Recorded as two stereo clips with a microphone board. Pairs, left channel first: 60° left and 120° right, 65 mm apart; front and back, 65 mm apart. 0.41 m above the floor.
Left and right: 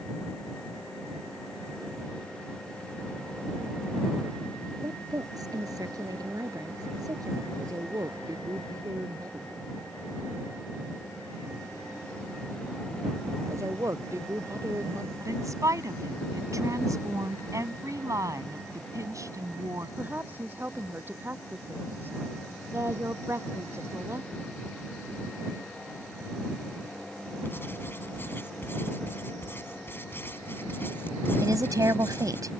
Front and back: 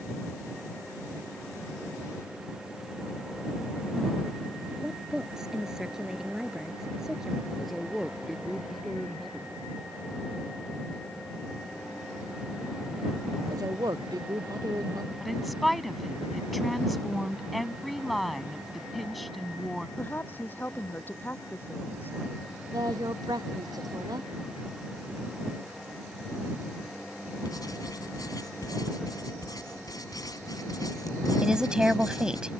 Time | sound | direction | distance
4.8 | a woman speaking | 100° right | ?
7.6 | a man speaking | 90° right | ?
13.5 | a man speaking | 160° right | ?
15.2 | a woman speaking | 90° right | ?
20.0 | a woman speaking | 60° right | ?
22.7 | a woman speaking | 170° right | ?
27.4 | writing | 5° left | ?
31.4 | a woman speaking | 105° right | ?